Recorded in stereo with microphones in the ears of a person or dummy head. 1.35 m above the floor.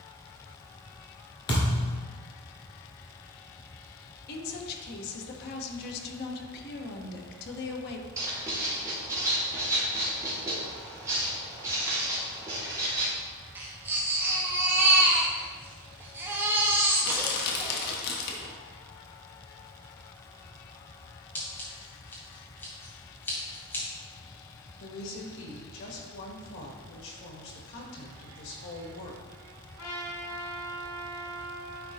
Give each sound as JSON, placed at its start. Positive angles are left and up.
{"t": 1.5, "sound": "a thud", "side_deg": 25, "distance_m": 1.4}
{"t": 4.3, "sound": "a woman speaking", "side_deg": 55, "distance_m": 1.0}
{"t": 8.2, "sound": "writing", "side_deg": -15, "distance_m": 1.8}
{"t": 13.6, "sound": "a baby crying", "side_deg": -10, "distance_m": 1.1}
{"t": 17.0, "sound": "crushing", "side_deg": 55, "distance_m": 1.1}
{"t": 21.4, "sound": "scissors", "side_deg": 10, "distance_m": 2.0}
{"t": 24.8, "sound": "a woman speaking", "side_deg": 70, "distance_m": 1.6}
{"t": 29.8, "sound": "a trumpet", "side_deg": 80, "distance_m": 2.5}